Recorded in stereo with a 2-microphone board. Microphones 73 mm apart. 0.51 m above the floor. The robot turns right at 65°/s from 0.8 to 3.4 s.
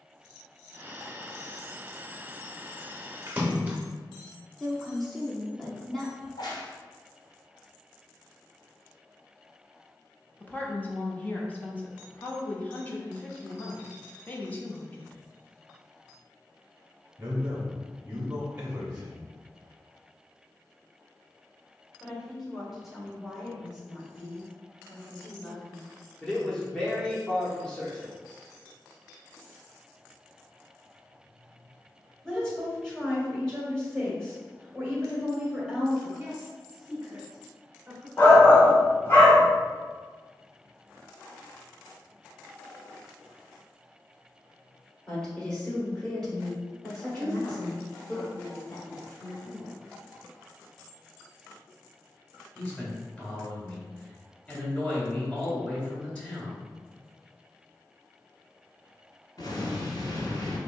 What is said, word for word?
So consuming, but not. But I think you ought to tell me why it was not B, because he loved me. But it was very far from certain. Let us both try for each other's sakes, or even if only for Elsa's. Yes, secret. Of the But it is soon clear to me that such a maxim will He's been following me and annoying me all the way from the town.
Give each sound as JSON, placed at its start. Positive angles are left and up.
{"t": 3.3, "sound": "a splash", "side_deg": -30, "distance_m": 0.6}
{"t": 4.6, "sound": "a woman speaking", "side_deg": 0, "distance_m": 0.7}
{"t": 6.2, "sound": "a crack", "side_deg": 60, "distance_m": 1.0}
{"t": 10.4, "sound": "a woman speaking", "side_deg": 25, "distance_m": 0.8}
{"t": 17.2, "sound": "a man speaking", "side_deg": -20, "distance_m": 0.8}
{"t": 22.0, "sound": "a woman speaking", "side_deg": 0, "distance_m": 1.2}
{"t": 26.2, "sound": "a man speaking", "side_deg": 10, "distance_m": 0.8}
{"t": 32.2, "sound": "a woman speaking", "side_deg": 10, "distance_m": 1.7}
{"t": 36.2, "sound": "a woman speaking", "side_deg": -10, "distance_m": 1.4}
{"t": 38.2, "sound": "a shout", "side_deg": 25, "distance_m": 0.9}
{"t": 45.1, "sound": "a woman speaking", "side_deg": 10, "distance_m": 1.8}
{"t": 47.1, "sound": "a woman speaking", "side_deg": 45, "distance_m": 1.9}
{"t": 52.5, "sound": "a man speaking", "side_deg": 15, "distance_m": 1.9}
{"t": 59.4, "sound": "an explosion", "side_deg": 60, "distance_m": 1.5}